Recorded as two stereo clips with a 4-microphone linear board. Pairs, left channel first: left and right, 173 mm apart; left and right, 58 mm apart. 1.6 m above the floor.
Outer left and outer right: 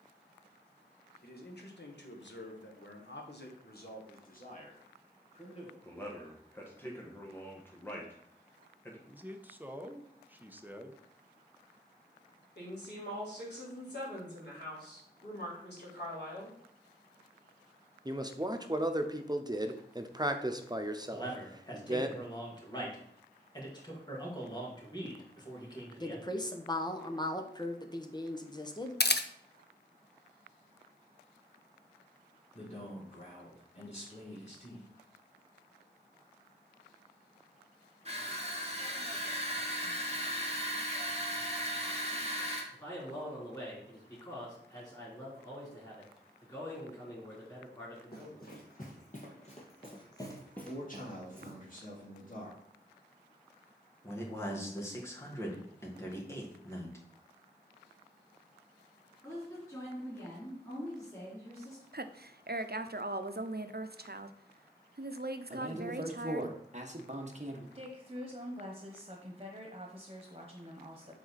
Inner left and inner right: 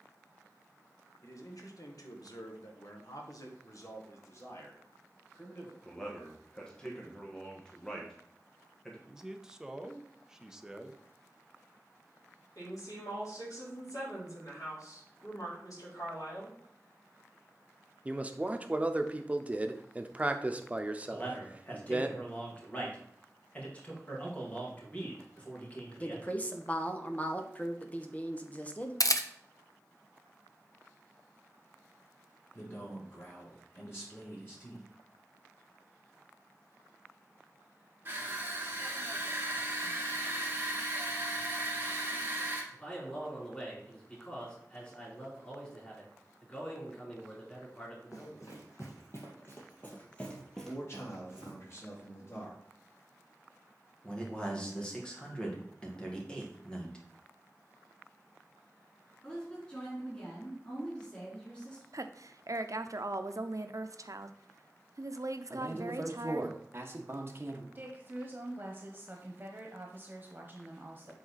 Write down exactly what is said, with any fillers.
It is interesting to observe that where an opposite result is desired, primitive... The letter had taken her long to write. And is it so? She said. Things seem all sixes and sevens in the house, remarked Mister Carlyle. You must watch what other people did and practice by yourself. The letter has taken then, her long to write, and it took her uncle long to read before he came to Did the priests of Baal or Moloch prove that these beings existed? The dog growled and displayed his teeth. If I am long on the way, it is because, as I love always to have it, the going and coming were the better part of the journey. The poor child found herself in the dark. When it was the six hundred thirty-eighth night. Elizabeth joined them again, only to say that her sister... But Eric, after all, was only an Earth child. And his legs got very tired. Floor. Acid bombs can't... Dick, through his own glasses, saw Confederate officers watching them also.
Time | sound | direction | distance
1.2 | a man speaking | 60° left (ahead or behind) | 1.5 m
5.8 | a man speaking | 10° left (ahead or behind) | 1.1 m
9.1 | a man speaking | 10° right (ahead or behind) | 0.6 m
12.6 | a woman speaking | 70° left (ahead or behind) | 4 m
18.1 | a man speaking | 20° right (ahead or behind) | 0.7 m
21.1 | a man speaking | 25° left (ahead or behind) | 2 m
26.0 | a woman speaking | 25° left (ahead or behind) | 0.8 m
29.0 | a camera shutter | 65° left (ahead or behind) | 0.5 m
32.5 | a man speaking | 40° left (ahead or behind) | 3.5 m
38.0 | crushing | 35° right (ahead or behind) | 1.4 m
42.7 | a man speaking | 20° left (ahead or behind) | 4 m
48.1 | running footsteps | 60° left (ahead or behind) | 3 m
50.5 | a man speaking | 50° left (ahead or behind) | 2.5 m
54.0 | a man speaking | 15° left (ahead or behind) | 1.7 m
59.2 | a woman speaking | 20° left (ahead or behind) | 3 m
61.9 | a woman speaking | 60° right (ahead or behind) | 0.5 m
65.5 | a man speaking | 40° right (ahead or behind) | 1.1 m
67.8 | a woman speaking | 30° right (ahead or behind) | 0.9 m